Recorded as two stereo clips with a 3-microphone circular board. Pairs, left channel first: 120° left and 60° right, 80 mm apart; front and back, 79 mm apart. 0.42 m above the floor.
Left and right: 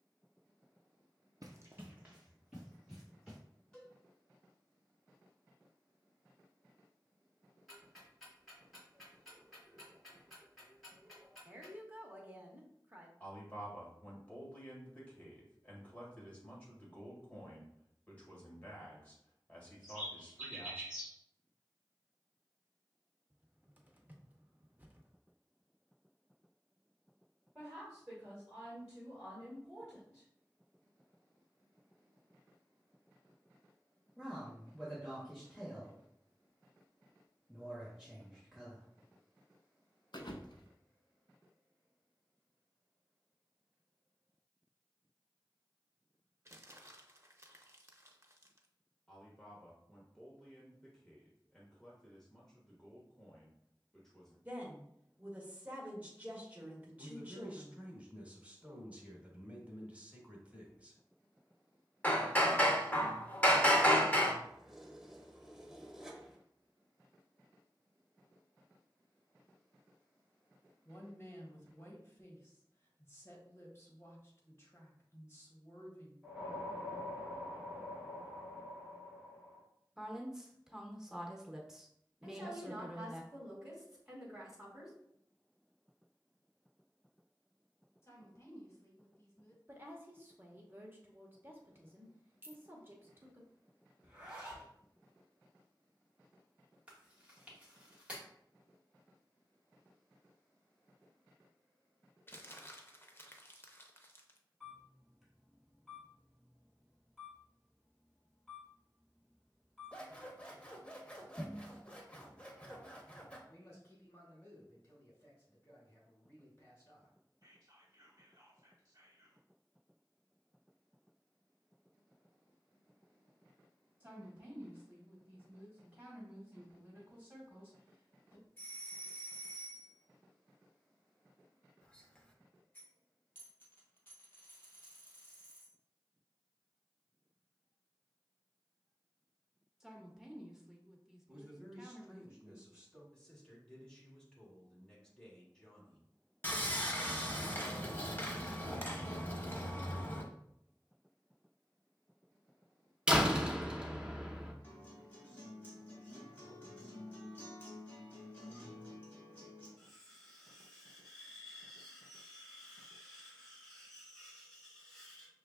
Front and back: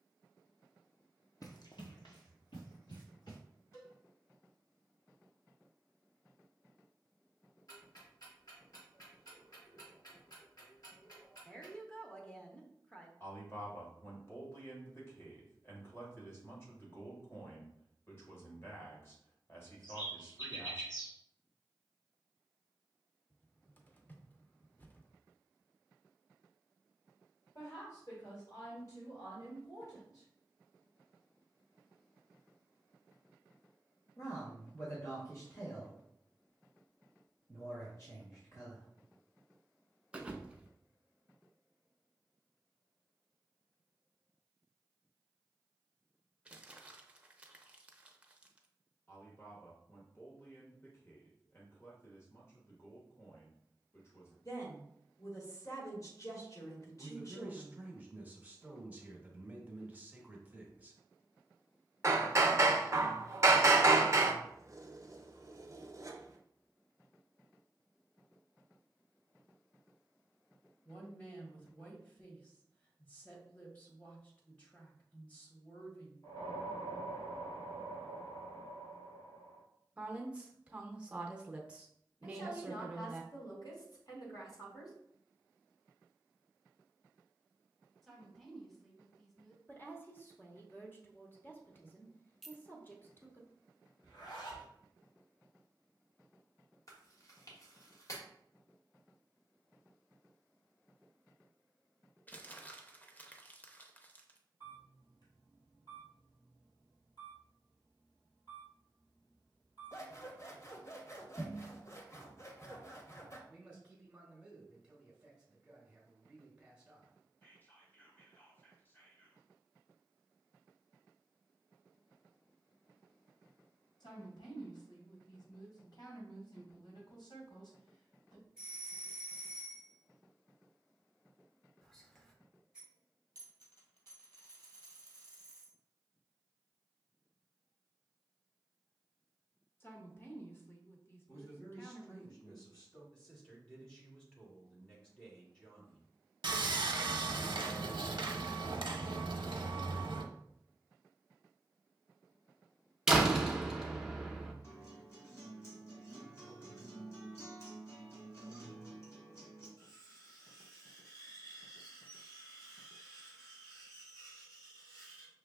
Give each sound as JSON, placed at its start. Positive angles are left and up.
{"t": 1.4, "sound": "running footsteps", "azimuth_deg": -30, "distance_m": 0.7}
{"t": 3.7, "sound": "a cowbell", "azimuth_deg": 40, "distance_m": 2.0}
{"t": 7.7, "sound": "ticking", "azimuth_deg": 30, "distance_m": 2.5}
{"t": 11.4, "sound": "a woman speaking", "azimuth_deg": -55, "distance_m": 0.8}
{"t": 13.2, "sound": "a man speaking", "azimuth_deg": 50, "distance_m": 1.7}
{"t": 19.8, "sound": "a bird", "azimuth_deg": 20, "distance_m": 2.5}
{"t": 23.3, "sound": "a cupboard door", "azimuth_deg": -25, "distance_m": 0.6}
{"t": 27.6, "sound": "a woman speaking", "azimuth_deg": 5, "distance_m": 1.8}
{"t": 34.2, "sound": "a man speaking", "azimuth_deg": 25, "distance_m": 1.4}
{"t": 40.1, "sound": "a thud", "azimuth_deg": 105, "distance_m": 0.6}
{"t": 46.5, "sound": "crumpling", "azimuth_deg": -105, "distance_m": 0.5}
{"t": 49.1, "sound": "a man speaking", "azimuth_deg": 40, "distance_m": 1.0}
{"t": 54.5, "sound": "a woman speaking", "azimuth_deg": 0, "distance_m": 1.5}
{"t": 57.0, "sound": "a man speaking", "azimuth_deg": -120, "distance_m": 1.0}
{"t": 62.0, "sound": "hammering", "azimuth_deg": 175, "distance_m": 0.7}
{"t": 64.4, "sound": "keys jangling", "azimuth_deg": -145, "distance_m": 0.6}
{"t": 70.8, "sound": "a woman speaking", "azimuth_deg": 65, "distance_m": 1.5}
{"t": 76.2, "sound": "a whoosh", "azimuth_deg": 20, "distance_m": 1.9}
{"t": 80.0, "sound": "a woman speaking", "azimuth_deg": -130, "distance_m": 0.8}
{"t": 82.2, "sound": "a woman speaking", "azimuth_deg": 20, "distance_m": 2.0}
{"t": 88.0, "sound": "a woman speaking", "azimuth_deg": 85, "distance_m": 1.4}
{"t": 89.7, "sound": "a woman speaking", "azimuth_deg": -30, "distance_m": 1.0}
{"t": 92.4, "sound": "a clink", "azimuth_deg": -85, "distance_m": 0.5}
{"t": 94.0, "sound": "a zipper", "azimuth_deg": 15, "distance_m": 1.9}
{"t": 96.9, "sound": "chewing", "azimuth_deg": 5, "distance_m": 1.5}
{"t": 102.3, "sound": "crumpling", "azimuth_deg": 65, "distance_m": 0.5}
{"t": 104.6, "sound": "a camera shutter", "azimuth_deg": 25, "distance_m": 2.0}
{"t": 109.9, "sound": "scissors", "azimuth_deg": 45, "distance_m": 0.8}
{"t": 113.5, "sound": "a man speaking", "azimuth_deg": 110, "distance_m": 1.5}
{"t": 117.4, "sound": "whispering", "azimuth_deg": -55, "distance_m": 1.3}
{"t": 124.0, "sound": "a woman speaking", "azimuth_deg": 10, "distance_m": 2.5}
{"t": 128.6, "sound": "a doorbell", "azimuth_deg": 115, "distance_m": 1.5}
{"t": 131.8, "sound": "whispering", "azimuth_deg": 70, "distance_m": 0.8}
{"t": 133.3, "sound": "a dropped coin", "azimuth_deg": 55, "distance_m": 1.6}
{"t": 139.8, "sound": "a woman speaking", "azimuth_deg": 20, "distance_m": 0.9}
{"t": 141.3, "sound": "a man speaking", "azimuth_deg": 10, "distance_m": 2.5}
{"t": 143.1, "sound": "a man speaking", "azimuth_deg": 60, "distance_m": 1.5}
{"t": 146.4, "sound": "sawing", "azimuth_deg": -175, "distance_m": 0.7}
{"t": 153.1, "sound": "a door slam", "azimuth_deg": -110, "distance_m": 0.6}
{"t": 154.6, "sound": "a guitar", "azimuth_deg": 55, "distance_m": 1.5}
{"t": 159.8, "sound": "cutlery clinking", "azimuth_deg": 35, "distance_m": 1.7}